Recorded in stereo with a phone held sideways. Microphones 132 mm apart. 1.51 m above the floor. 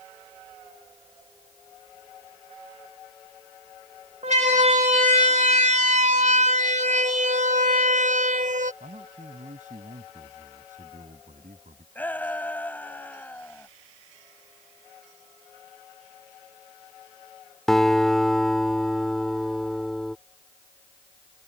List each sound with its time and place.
4.2 s a siren: 55° right (ahead or behind); by 8.7 s 75° right (ahead or behind)
8.8 s a man speaking: 75° right (ahead or behind)
11.9 s a shout: 15° left (ahead or behind)
17.7 s a guitar: centre (ahead or behind)